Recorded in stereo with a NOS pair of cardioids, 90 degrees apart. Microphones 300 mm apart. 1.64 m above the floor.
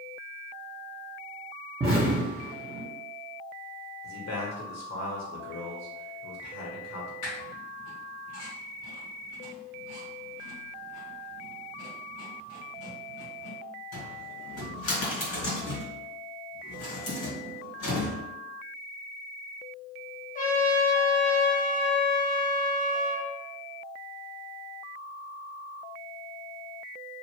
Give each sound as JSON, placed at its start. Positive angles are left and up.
{"t": 1.8, "sound": "an explosion", "azimuth_deg": -20, "distance_m": 1.3}
{"t": 4.0, "sound": "a man speaking", "azimuth_deg": 60, "distance_m": 1.5}
{"t": 7.2, "sound": "a squeak", "azimuth_deg": 60, "distance_m": 1.6}
{"t": 13.9, "sound": "a cupboard door", "azimuth_deg": 60, "distance_m": 1.7}
{"t": 20.4, "sound": "a trumpet", "azimuth_deg": 30, "distance_m": 1.0}